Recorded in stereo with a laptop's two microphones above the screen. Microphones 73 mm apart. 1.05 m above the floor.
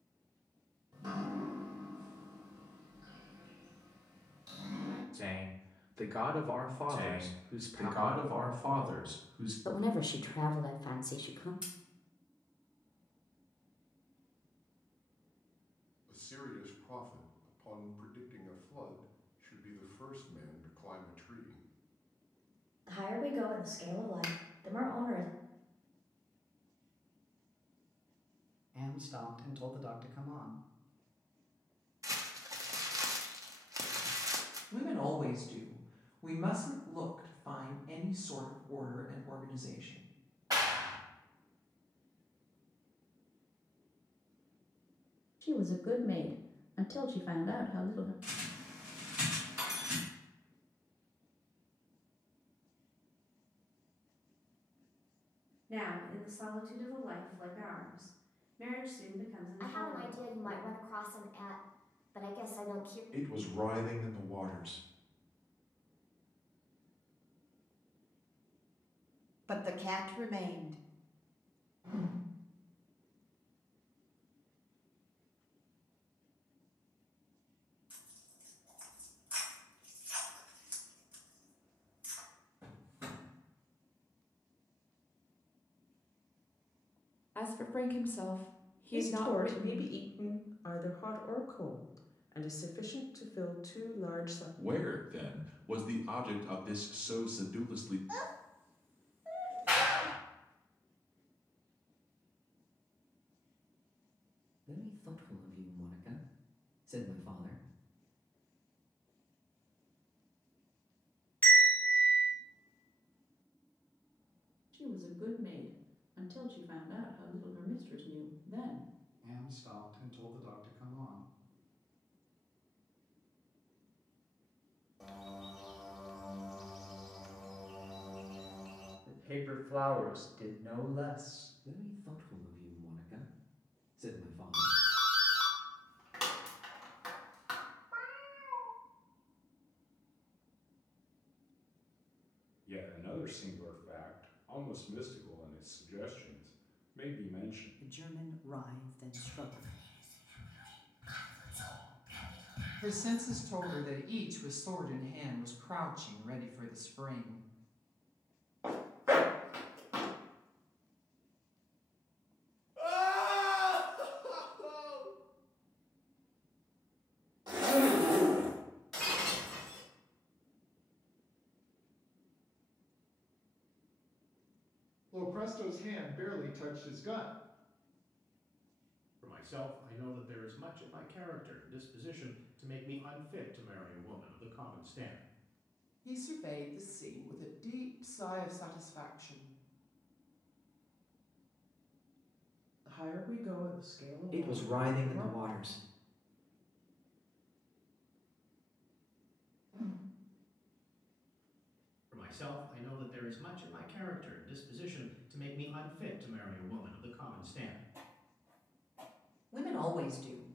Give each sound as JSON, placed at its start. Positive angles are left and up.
{"t": 0.9, "sound": "dripping", "side_deg": -70, "distance_m": 1.5}
{"t": 5.1, "sound": "a man speaking", "side_deg": -45, "distance_m": 1.8}
{"t": 6.9, "sound": "a man speaking", "side_deg": -80, "distance_m": 1.1}
{"t": 9.7, "sound": "a woman speaking", "side_deg": 65, "distance_m": 0.6}
{"t": 11.6, "sound": "scissors", "side_deg": -10, "distance_m": 0.9}
{"t": 16.1, "sound": "a man speaking", "side_deg": 20, "distance_m": 0.9}
{"t": 22.9, "sound": "a woman speaking", "side_deg": -70, "distance_m": 1.6}
{"t": 24.2, "sound": "a finger snap", "side_deg": -55, "distance_m": 0.9}
{"t": 28.7, "sound": "a man speaking", "side_deg": -20, "distance_m": 0.9}
{"t": 32.0, "sound": "crumpling", "side_deg": -50, "distance_m": 0.5}
{"t": 34.7, "sound": "a woman speaking", "side_deg": 0, "distance_m": 0.8}
{"t": 40.5, "sound": "a clap", "side_deg": -55, "distance_m": 0.8}
{"t": 45.4, "sound": "a woman speaking", "side_deg": 40, "distance_m": 0.9}
{"t": 48.2, "sound": "a bird", "side_deg": -15, "distance_m": 1.7}
{"t": 49.6, "sound": "cutlery clinking", "side_deg": -40, "distance_m": 1.8}
{"t": 55.7, "sound": "a woman speaking", "side_deg": -25, "distance_m": 1.2}
{"t": 59.6, "sound": "a woman speaking", "side_deg": 25, "distance_m": 0.8}
{"t": 63.1, "sound": "a man speaking", "side_deg": -10, "distance_m": 1.5}
{"t": 69.5, "sound": "a woman speaking", "side_deg": -35, "distance_m": 0.6}
{"t": 71.8, "sound": "a whoosh", "side_deg": -80, "distance_m": 1.7}
{"t": 77.9, "sound": "tearing paper", "side_deg": -20, "distance_m": 1.1}
{"t": 82.6, "sound": "a drawer", "side_deg": -35, "distance_m": 1.6}
{"t": 87.3, "sound": "a woman speaking", "side_deg": 25, "distance_m": 0.6}
{"t": 88.9, "sound": "a woman speaking", "side_deg": 50, "distance_m": 0.7}
{"t": 94.6, "sound": "a man speaking", "side_deg": -15, "distance_m": 0.7}
{"t": 98.1, "sound": "a child speaking", "side_deg": -20, "distance_m": 0.8}
{"t": 99.7, "sound": "a clap", "side_deg": -20, "distance_m": 1.7}
{"t": 104.7, "sound": "a man speaking", "side_deg": -40, "distance_m": 2.0}
{"t": 111.4, "sound": "a bell", "side_deg": 20, "distance_m": 1.2}
{"t": 114.7, "sound": "a woman speaking", "side_deg": -65, "distance_m": 1.2}
{"t": 119.2, "sound": "a man speaking", "side_deg": -80, "distance_m": 1.2}
{"t": 125.0, "sound": "a bird", "side_deg": -5, "distance_m": 0.7}
{"t": 129.1, "sound": "a woman speaking", "side_deg": -30, "distance_m": 1.1}
{"t": 131.6, "sound": "a man speaking", "side_deg": -40, "distance_m": 2.0}
{"t": 134.5, "sound": "a doorbell", "side_deg": -5, "distance_m": 1.0}
{"t": 137.9, "sound": "a cat meowing", "side_deg": -35, "distance_m": 1.4}
{"t": 142.7, "sound": "a man speaking", "side_deg": 35, "distance_m": 0.9}
{"t": 147.8, "sound": "a man speaking", "side_deg": 30, "distance_m": 0.5}
{"t": 149.1, "sound": "whispering", "side_deg": -70, "distance_m": 1.2}
{"t": 152.8, "sound": "a woman speaking", "side_deg": -55, "distance_m": 1.1}
{"t": 158.6, "sound": "a zipper", "side_deg": -35, "distance_m": 0.8}
{"t": 162.8, "sound": "crying", "side_deg": 5, "distance_m": 1.0}
{"t": 167.5, "sound": "a zipper", "side_deg": -75, "distance_m": 1.2}
{"t": 168.9, "sound": "breaking glass", "side_deg": 0, "distance_m": 1.7}
{"t": 175.1, "sound": "a woman speaking", "side_deg": -25, "distance_m": 1.1}
{"t": 179.2, "sound": "a man speaking", "side_deg": -30, "distance_m": 0.7}
{"t": 186.1, "sound": "a woman speaking", "side_deg": 45, "distance_m": 0.7}
{"t": 192.8, "sound": "a woman speaking", "side_deg": -80, "distance_m": 0.6}
{"t": 194.3, "sound": "a man speaking", "side_deg": -65, "distance_m": 1.4}
{"t": 199.7, "sound": "a whoosh", "side_deg": -55, "distance_m": 0.6}
{"t": 202.1, "sound": "a man speaking", "side_deg": -15, "distance_m": 1.7}
{"t": 207.9, "sound": "footsteps", "side_deg": -30, "distance_m": 1.2}
{"t": 209.5, "sound": "a woman speaking", "side_deg": -10, "distance_m": 1.3}